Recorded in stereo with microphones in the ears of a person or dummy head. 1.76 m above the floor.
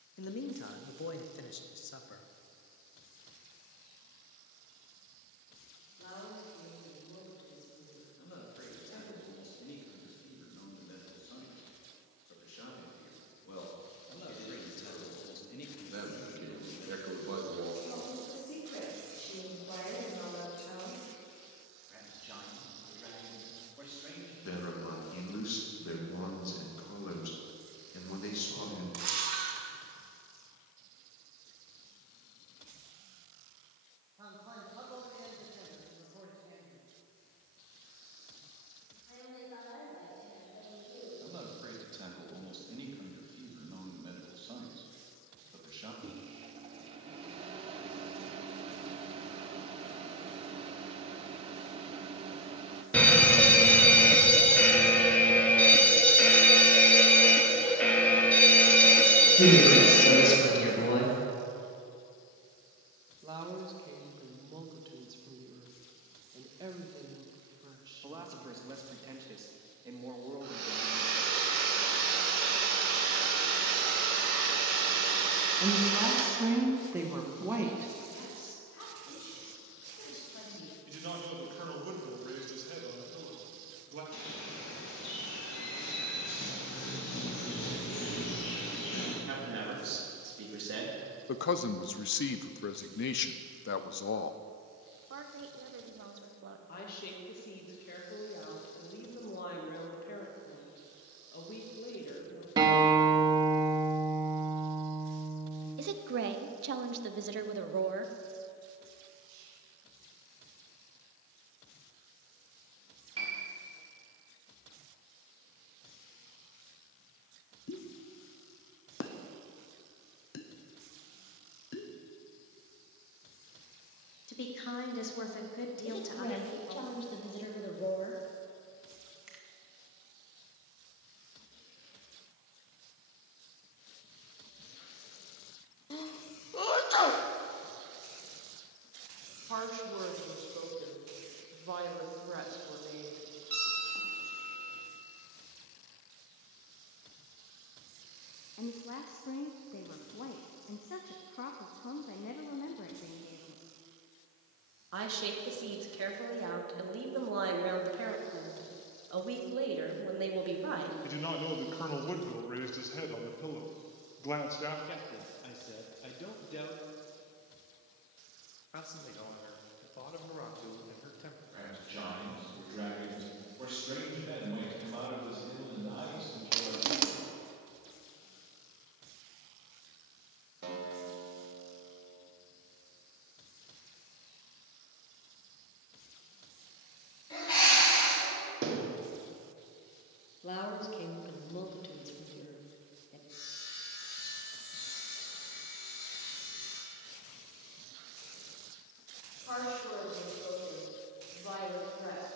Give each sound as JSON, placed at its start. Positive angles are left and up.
{"t": 0.2, "sound": "a man speaking", "side_deg": 65, "distance_m": 0.9}
{"t": 6.0, "sound": "a woman speaking", "side_deg": 75, "distance_m": 3.5}
{"t": 8.2, "sound": "a man speaking", "side_deg": 75, "distance_m": 3.0}
{"t": 14.1, "sound": "a man speaking", "side_deg": 50, "distance_m": 1.6}
{"t": 15.9, "sound": "a man speaking", "side_deg": -65, "distance_m": 2.0}
{"t": 17.9, "sound": "a woman speaking", "side_deg": 50, "distance_m": 5.0}
{"t": 21.9, "sound": "a man speaking", "side_deg": -10, "distance_m": 3.5}
{"t": 24.4, "sound": "a man speaking", "side_deg": 85, "distance_m": 2.5}
{"t": 28.9, "sound": "a camera shutter", "side_deg": -50, "distance_m": 1.5}
{"t": 34.2, "sound": "a man speaking", "side_deg": -25, "distance_m": 1.8}
{"t": 39.1, "sound": "a woman speaking", "side_deg": 80, "distance_m": 5.0}
{"t": 41.2, "sound": "a man speaking", "side_deg": -25, "distance_m": 2.5}
{"t": 46.0, "sound": "a microwave", "side_deg": -30, "distance_m": 0.8}
{"t": 52.9, "sound": "a fire alarm", "side_deg": 5, "distance_m": 1.1}
{"t": 59.4, "sound": "a man speaking", "side_deg": 55, "distance_m": 2.5}
{"t": 63.2, "sound": "a woman speaking", "side_deg": -25, "distance_m": 1.7}
{"t": 68.0, "sound": "a man speaking", "side_deg": -20, "distance_m": 1.9}
{"t": 70.4, "sound": "a hair dryer", "side_deg": -60, "distance_m": 4.0}
{"t": 75.6, "sound": "a woman speaking", "side_deg": -10, "distance_m": 1.6}
{"t": 78.1, "sound": "a woman speaking", "side_deg": 75, "distance_m": 4.0}
{"t": 80.9, "sound": "a man speaking", "side_deg": -75, "distance_m": 3.5}
{"t": 84.1, "sound": "a bird", "side_deg": 70, "distance_m": 2.5}
{"t": 89.2, "sound": "a man speaking", "side_deg": -65, "distance_m": 2.0}
{"t": 91.3, "sound": "a man speaking", "side_deg": 60, "distance_m": 0.6}
{"t": 95.1, "sound": "a woman speaking", "side_deg": -75, "distance_m": 1.4}
{"t": 96.7, "sound": "a woman speaking", "side_deg": 60, "distance_m": 2.5}
{"t": 102.6, "sound": "a guitar", "side_deg": -25, "distance_m": 1.9}
{"t": 105.8, "sound": "a woman speaking", "side_deg": -65, "distance_m": 1.0}
{"t": 109.2, "sound": "whispering", "side_deg": -75, "distance_m": 0.9}
{"t": 113.2, "sound": "a piano", "side_deg": -35, "distance_m": 2.5}
{"t": 117.7, "sound": "a pop", "side_deg": 65, "distance_m": 0.9}
{"t": 124.3, "sound": "a woman speaking", "side_deg": 60, "distance_m": 1.2}
{"t": 125.8, "sound": "a woman speaking", "side_deg": 35, "distance_m": 2.0}
{"t": 129.3, "sound": "a finger snap", "side_deg": 0, "distance_m": 1.7}
{"t": 135.9, "sound": "a sneeze", "side_deg": 30, "distance_m": 0.7}
{"t": 139.5, "sound": "a woman speaking", "side_deg": -70, "distance_m": 1.7}
{"t": 143.5, "sound": "a bell", "side_deg": 10, "distance_m": 3.0}
{"t": 148.6, "sound": "a woman speaking", "side_deg": 50, "distance_m": 0.7}
{"t": 154.9, "sound": "a woman speaking", "side_deg": -85, "distance_m": 1.9}
{"t": 161.0, "sound": "a man speaking", "side_deg": 20, "distance_m": 1.3}
{"t": 164.9, "sound": "a man speaking", "side_deg": 35, "distance_m": 1.2}
{"t": 168.7, "sound": "a man speaking", "side_deg": 45, "distance_m": 1.1}
{"t": 171.5, "sound": "a man speaking", "side_deg": -25, "distance_m": 5.0}
{"t": 176.5, "sound": "crushing", "side_deg": -50, "distance_m": 0.8}
{"t": 180.6, "sound": "a guitar", "side_deg": -70, "distance_m": 3.5}
{"t": 187.3, "sound": "a bird", "side_deg": 25, "distance_m": 3.0}
{"t": 188.6, "sound": "a thud", "side_deg": -60, "distance_m": 2.0}
{"t": 190.4, "sound": "a woman speaking", "side_deg": 50, "distance_m": 1.6}
{"t": 193.3, "sound": "sawing", "side_deg": 65, "distance_m": 3.0}
{"t": 199.5, "sound": "a woman speaking", "side_deg": 75, "distance_m": 4.0}